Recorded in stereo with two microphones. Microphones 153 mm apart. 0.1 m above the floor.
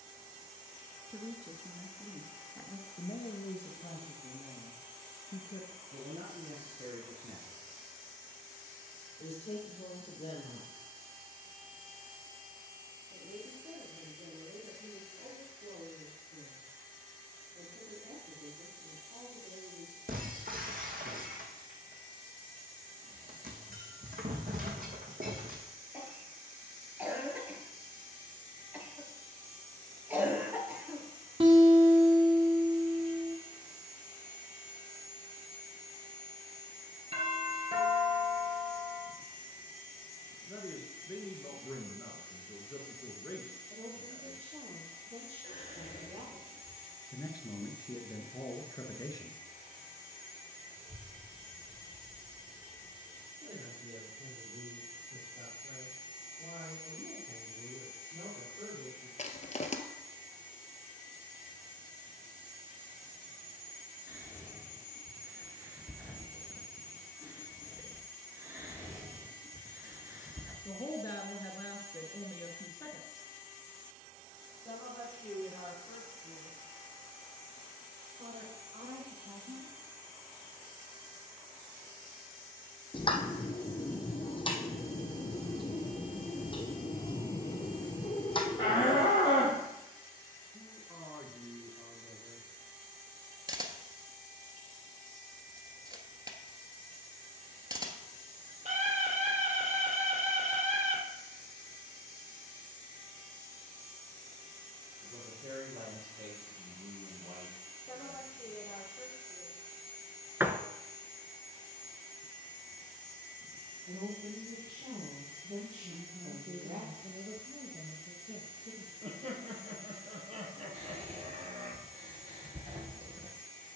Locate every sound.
1.1 s a woman speaking: 5° right (ahead or behind), 1.1 m
3.0 s a woman speaking: 40° left (ahead or behind), 1.7 m
5.9 s a man speaking: 45° right (ahead or behind), 1.8 m
9.2 s a woman speaking: 45° left (ahead or behind), 2 m
13.1 s a woman speaking: 70° right (ahead or behind), 5 m
20.1 s breaking glass: 70° right (ahead or behind), 1.8 m
25.9 s a cough: 10° right (ahead or behind), 2 m
31.4 s a guitar: 35° right (ahead or behind), 1.4 m
37.1 s a doorbell: 40° right (ahead or behind), 2.5 m
40.5 s a man speaking: 15° left (ahead or behind), 1.7 m
43.7 s a woman speaking: 40° right (ahead or behind), 2.5 m
45.4 s whispering: 45° left (ahead or behind), 4 m
47.1 s a man speaking: 25° left (ahead or behind), 1.2 m
50.8 s a child speaking: 70° left (ahead or behind), 3 m
53.4 s a man speaking: 55° right (ahead or behind), 3.5 m
59.2 s crushing: 50° left (ahead or behind), 1.0 m
64.1 s whispering: 15° right (ahead or behind), 1.2 m
70.7 s a woman speaking: 25° left (ahead or behind), 1.2 m
74.7 s a woman speaking: centre (ahead or behind), 4.5 m
78.2 s a woman speaking: 70° right (ahead or behind), 5.5 m
82.9 s a pop: 35° left (ahead or behind), 1.3 m
88.6 s a shout: 30° left (ahead or behind), 3.5 m
90.5 s a man speaking: 10° right (ahead or behind), 1.7 m
93.5 s a camera shutter: 25° right (ahead or behind), 1.1 m
98.7 s a scream: 50° right (ahead or behind), 3 m
105.0 s a man speaking: 65° right (ahead or behind), 3.5 m
107.9 s a woman speaking: 10° left (ahead or behind), 2.5 m
110.4 s a door slam: 15° right (ahead or behind), 0.8 m
113.9 s a woman speaking: 65° right (ahead or behind), 4 m
115.8 s a woman speaking: 35° right (ahead or behind), 1.6 m
119.0 s laughter: 45° right (ahead or behind), 2 m
120.7 s whispering: 45° right (ahead or behind), 1.5 m